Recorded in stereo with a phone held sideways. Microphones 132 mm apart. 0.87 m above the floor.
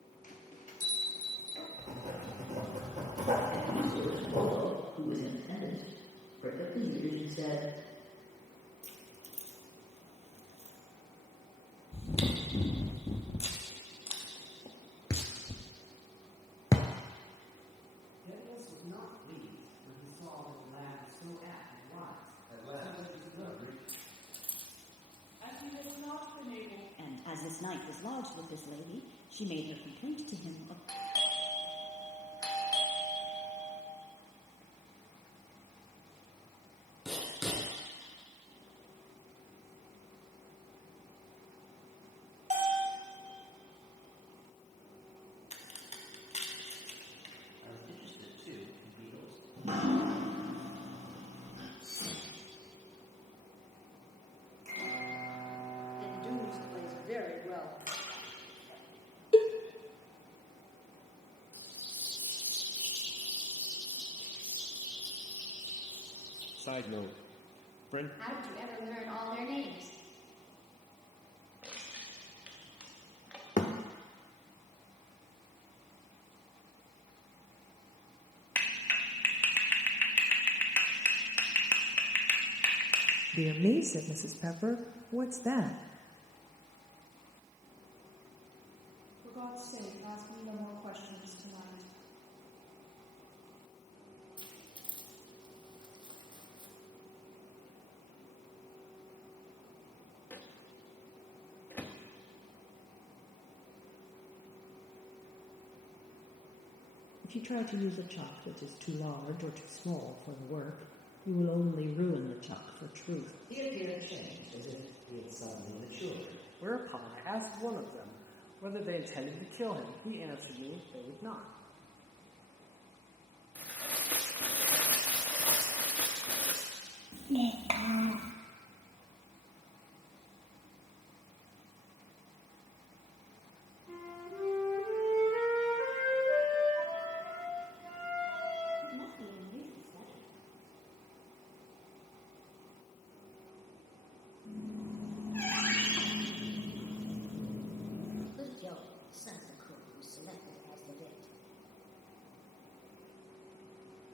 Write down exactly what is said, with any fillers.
Who was intended for it to please you, he said, Dennis was not pleased when he saw that the lad was so apt and wise. At last, as he has not been able. And as this knight was lodged with this lady, she made her complaint to him of. Very well. Side note. Friend? How did you ever learn all their names? Dear me, said Missus Pepper. What's that? For God's sake, ask me no more questions tonight. If you try to use a chuck that is too large or too small for the work, you will only ruin the chuck for truth. He appeared changed, as if he had suddenly matured. Whereupon I asked one of them whether they intended to kill him. He answered me they would not.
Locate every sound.
0.2 s a bell: 65° left (ahead or behind), 1.0 m
1.8 s writing: 60° right (ahead or behind), 1.5 m
3.5 s a man speaking: 75° left (ahead or behind), 3 m
8.8 s keys jangling: 50° right (ahead or behind), 0.7 m
11.9 s chewing: 45° left (ahead or behind), 0.9 m
15.1 s a thud: 25° left (ahead or behind), 1.0 m
18.2 s a man speaking: 60° right (ahead or behind), 4 m
22.5 s a man speaking: 35° right (ahead or behind), 4 m
23.9 s keys jangling: 40° right (ahead or behind), 0.7 m
25.4 s a woman speaking: 60° left (ahead or behind), 2.5 m
27.0 s a woman speaking: 50° left (ahead or behind), 0.7 m
30.9 s a doorbell: 25° left (ahead or behind), 1.4 m
37.0 s writing: centre (ahead or behind), 3 m
42.5 s a bell: 60° right (ahead or behind), 2 m
45.5 s a crack: 55° left (ahead or behind), 0.9 m
47.6 s a man speaking: 50° right (ahead or behind), 1.8 m
49.6 s dripping: 50° right (ahead or behind), 1.4 m
51.8 s a thud: 85° left, 3.5 m
54.6 s a microwave: 70° right (ahead or behind), 3.5 m
56.0 s a woman speaking: 5° right (ahead or behind), 1.5 m
57.8 s a splash: 65° left (ahead or behind), 3.5 m
59.3 s a cowbell: 40° left (ahead or behind), 0.6 m
61.5 s a bird: 15° right (ahead or behind), 1.4 m
66.6 s a man speaking: 55° left (ahead or behind), 0.5 m
68.2 s a woman speaking: 5° right (ahead or behind), 2 m
71.6 s crushing: 10° right (ahead or behind), 1.2 m
73.6 s a thud: 65° left (ahead or behind), 0.7 m
78.5 s a clap: 15° left (ahead or behind), 0.6 m
83.3 s a woman speaking: 15° right (ahead or behind), 0.5 m
89.2 s a woman speaking: 45° right (ahead or behind), 1.7 m
94.4 s keys jangling: 35° right (ahead or behind), 0.8 m
100.3 s a microwave: 10° left (ahead or behind), 0.6 m
107.2 s a woman speaking: 60° left (ahead or behind), 0.5 m
113.5 s a man speaking: 80° left, 2.5 m
116.6 s a man speaking: 15° right (ahead or behind), 0.9 m
123.5 s tearing paper: 10° left (ahead or behind), 0.9 m
127.1 s a child speaking: 45° right (ahead or behind), 0.6 m
133.9 s a flute: 10° right (ahead or behind), 3 m
138.8 s a woman speaking: 45° right (ahead or behind), 1.2 m
144.4 s a squeak: 15° left (ahead or behind), 1.4 m
148.4 s a woman speaking: 30° left (ahead or behind), 1.4 m